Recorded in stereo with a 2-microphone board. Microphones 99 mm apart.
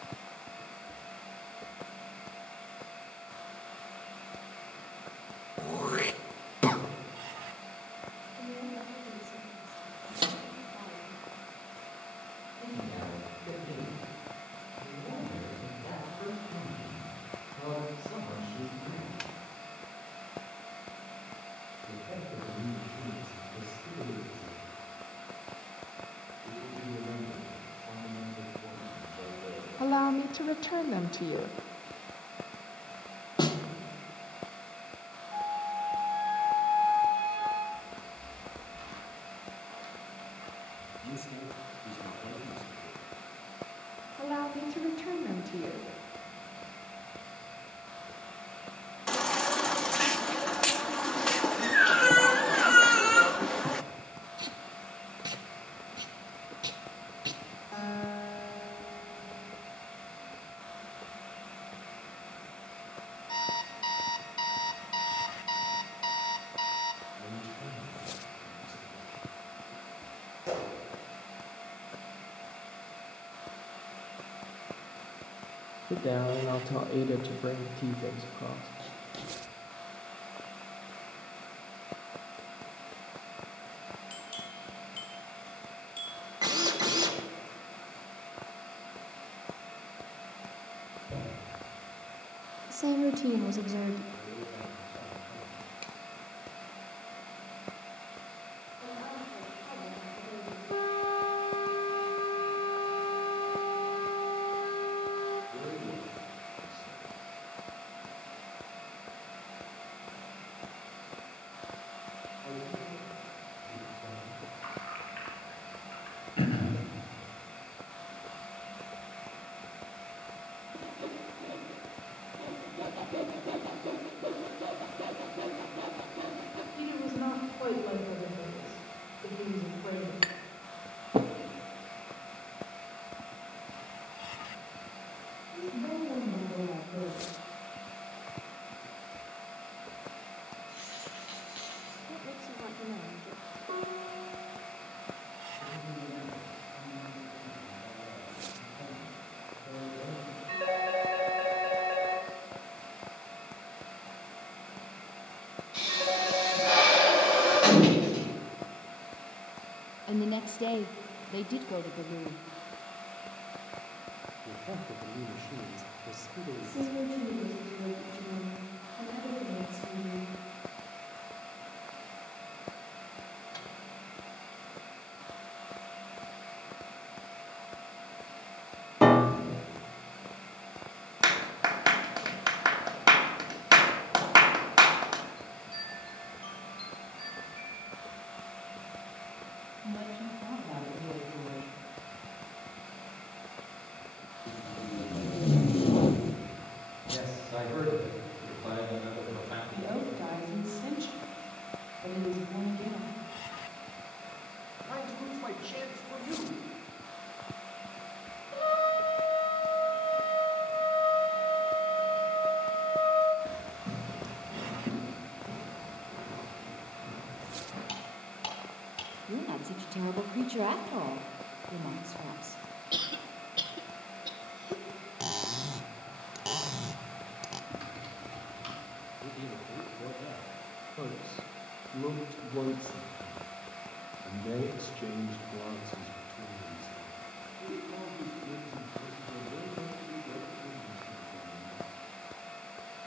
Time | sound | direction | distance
5.6 | throat clearing | 15° left (ahead or behind) | 0.6 m
8.4 | a woman speaking | 30° right (ahead or behind) | 2.5 m
10.2 | a snare drum | 55° right (ahead or behind) | 0.7 m
12.6 | a man speaking | 45° left (ahead or behind) | 5 m
19.2 | a snare drum | 5° left (ahead or behind) | 0.8 m
21.9 | a man speaking | 65° right (ahead or behind) | 4.5 m
26.4 | a man speaking | 80° right | 3.5 m
29.8 | a woman speaking | 45° left (ahead or behind) | 0.6 m
33.4 | a snare drum | 45° left (ahead or behind) | 1.0 m
35.3 | a flute | 70° right (ahead or behind) | 2.5 m
37.8 | footsteps | 60° right (ahead or behind) | 3.5 m
41.0 | a man speaking | 75° left (ahead or behind) | 1.8 m
44.2 | a woman speaking | centre (ahead or behind) | 1.1 m
49.1 | a baby crying | 5° left (ahead or behind) | 0.5 m
54.4 | tape being pulled | 45° right (ahead or behind) | 0.7 m
57.7 | a guitar | 30° left (ahead or behind) | 3 m
63.3 | an alarm clock | 50° left (ahead or behind) | 1.1 m
67.2 | a man speaking | 75° right (ahead or behind) | 3.5 m
70.5 | a gunshot | 30° right (ahead or behind) | 8.5 m
75.9 | a man speaking | 50° left (ahead or behind) | 0.6 m
78.8 | writing | 70° right (ahead or behind) | 1.6 m
84.1 | a bell | 65° right (ahead or behind) | 3 m
86.4 | a drill | 45° right (ahead or behind) | 1.3 m
91.1 | a thud | 50° right (ahead or behind) | 3.5 m
92.7 | a woman speaking | 40° right (ahead or behind) | 0.7 m
94.1 | a man speaking | 50° left (ahead or behind) | 5.5 m
95.8 | a finger snap | 60° right (ahead or behind) | 0.7 m
98.8 | a woman speaking | 40° left (ahead or behind) | 4.5 m
100.7 | a flute | 65° left (ahead or behind) | 0.8 m
105.5 | a man speaking | 50° right (ahead or behind) | 2 m
112.4 | a man speaking | 25° left (ahead or behind) | 5 m
114.5 | keys jangling | 15° left (ahead or behind) | 4.5 m
116.4 | throat clearing | 70° left (ahead or behind) | 1.3 m
120.7 | sawing | 75° right (ahead or behind) | 1.2 m
126.7 | a woman speaking | 50° left (ahead or behind) | 4 m
130.2 | tapping | 60° right (ahead or behind) | 0.6 m
135.5 | a woman speaking | 30° right (ahead or behind) | 6.5 m
140.7 | keys jangling | 15° right (ahead or behind) | 6.5 m
142.1 | a woman speaking | 35° right (ahead or behind) | 1.0 m
143.7 | a piano | 65° right (ahead or behind) | 1.0 m
145.6 | a man speaking | 60° left (ahead or behind) | 6 m
150.5 | a phone ringing | 65° right (ahead or behind) | 4.5 m
155.7 | a pop | 10° right (ahead or behind) | 8 m
160.1 | a woman speaking | 55° left (ahead or behind) | 0.5 m
164.4 | a man speaking | 40° right (ahead or behind) | 1.0 m
166.6 | a woman speaking | 80° right | 3.5 m
173.5 | a microwave | 40° left (ahead or behind) | 1.5 m
179.0 | a piano | 5° left (ahead or behind) | 0.6 m
181.2 | a clap | 45° right (ahead or behind) | 1.3 m
185.4 | a chime | 60° left (ahead or behind) | 4.5 m
189.8 | a woman speaking | 45° right (ahead or behind) | 2 m
194.5 | tape being pulled | 70° left (ahead or behind) | 0.5 m
197.1 | a man speaking | 65° right (ahead or behind) | 8.5 m
199.7 | a woman speaking | 50° right (ahead or behind) | 3 m
204.8 | a man speaking | 10° right (ahead or behind) | 3 m
208.5 | a trumpet | 65° left (ahead or behind) | 0.9 m
213.4 | footsteps | 25° right (ahead or behind) | 1.4 m
217.9 | cutlery clinking | 65° left (ahead or behind) | 2.5 m
219.3 | a woman speaking | 80° right | 1.1 m
222.9 | a cough | 50° right (ahead or behind) | 1.2 m
225.2 | cutlery clinking | 5° right (ahead or behind) | 0.6 m
227.7 | typing on a keyboard | 85° right | 4 m
229.2 | a man speaking | 60° left (ahead or behind) | 1.1 m
231.0 | a man speaking | 10° left (ahead or behind) | 1.3 m
237.6 | a man speaking | 80° right | 3.5 m